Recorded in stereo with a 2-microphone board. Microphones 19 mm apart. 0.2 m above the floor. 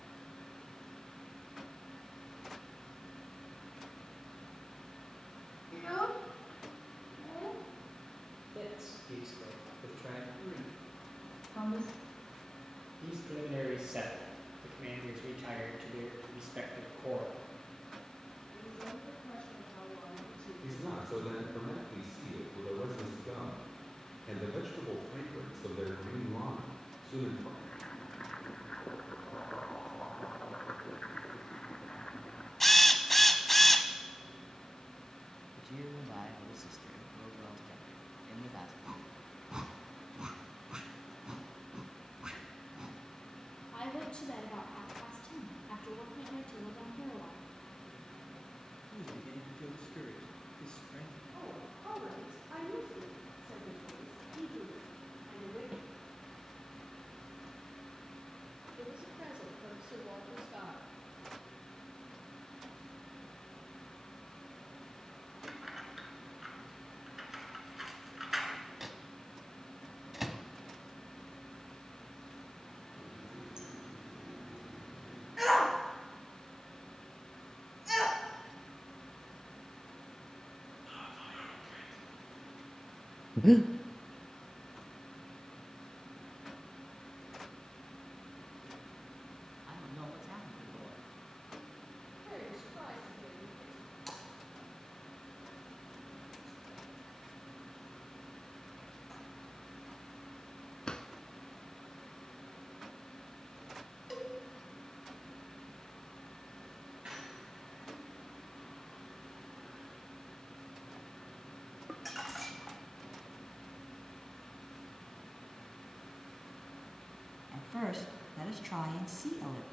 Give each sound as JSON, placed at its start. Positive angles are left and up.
{"t": 5.7, "sound": "a child speaking", "side_deg": 45, "distance_m": 1.1}
{"t": 8.6, "sound": "a man speaking", "side_deg": -30, "distance_m": 7.5}
{"t": 10.4, "sound": "a woman speaking", "side_deg": 60, "distance_m": 5.0}
{"t": 13.0, "sound": "a man speaking", "side_deg": -65, "distance_m": 5.0}
{"t": 18.5, "sound": "a woman speaking", "side_deg": 75, "distance_m": 7.0}
{"t": 20.6, "sound": "a man speaking", "side_deg": -5, "distance_m": 4.0}
{"t": 27.6, "sound": "boiling", "side_deg": 60, "distance_m": 1.0}
{"t": 32.6, "sound": "a drill", "side_deg": 15, "distance_m": 0.9}
{"t": 35.6, "sound": "a man speaking", "side_deg": -20, "distance_m": 1.2}
{"t": 38.8, "sound": "a whoosh", "side_deg": -45, "distance_m": 1.6}
{"t": 43.7, "sound": "a woman speaking", "side_deg": 65, "distance_m": 4.5}
{"t": 48.9, "sound": "a man speaking", "side_deg": 55, "distance_m": 2.5}
{"t": 51.3, "sound": "a woman speaking", "side_deg": -75, "distance_m": 7.0}
{"t": 55.7, "sound": "a snare drum", "side_deg": -55, "distance_m": 1.7}
{"t": 58.8, "sound": "a woman speaking", "side_deg": -75, "distance_m": 3.5}
{"t": 65.5, "sound": "keys jangling", "side_deg": -15, "distance_m": 1.7}
{"t": 68.8, "sound": "a microwave", "side_deg": -10, "distance_m": 0.8}
{"t": 72.9, "sound": "a running tap", "side_deg": -45, "distance_m": 4.5}
{"t": 75.4, "sound": "a shout", "side_deg": -5, "distance_m": 3.0}
{"t": 80.9, "sound": "whispering", "side_deg": 0, "distance_m": 2.0}
{"t": 83.4, "sound": "breathing", "side_deg": 10, "distance_m": 0.8}
{"t": 89.7, "sound": "a man speaking", "side_deg": -35, "distance_m": 1.8}
{"t": 92.2, "sound": "a woman speaking", "side_deg": -20, "distance_m": 5.5}
{"t": 94.1, "sound": "a splash", "side_deg": 0, "distance_m": 3.0}
{"t": 100.9, "sound": "a drawer", "side_deg": 50, "distance_m": 0.7}
{"t": 104.1, "sound": "a cowbell", "side_deg": -5, "distance_m": 1.8}
{"t": 107.0, "sound": "a squeak", "side_deg": -85, "distance_m": 6.5}
{"t": 111.9, "sound": "crumpling", "side_deg": 0, "distance_m": 1.8}
{"t": 117.5, "sound": "a woman speaking", "side_deg": 0, "distance_m": 1.5}